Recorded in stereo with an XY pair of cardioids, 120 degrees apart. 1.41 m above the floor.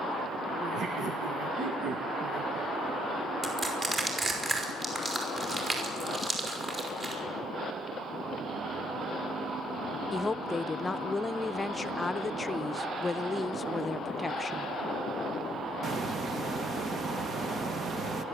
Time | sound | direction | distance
0.6 | laughter | 60° right | 1.6 m
3.4 | crushing | 30° right | 6 m
10.1 | a woman speaking | 20° left | 0.8 m
15.8 | a hiss | 40° right | 1.3 m